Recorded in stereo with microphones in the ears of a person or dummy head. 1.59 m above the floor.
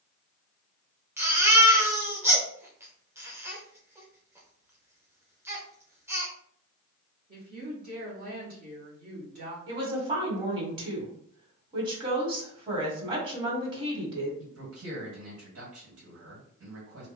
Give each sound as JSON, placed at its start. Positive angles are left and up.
{"t": 1.2, "sound": "a baby crying", "side_deg": -20, "distance_m": 1.0}
{"t": 7.3, "sound": "a woman speaking", "side_deg": -60, "distance_m": 1.7}
{"t": 9.7, "sound": "a woman speaking", "side_deg": -25, "distance_m": 1.8}
{"t": 14.4, "sound": "a man speaking", "side_deg": -85, "distance_m": 1.8}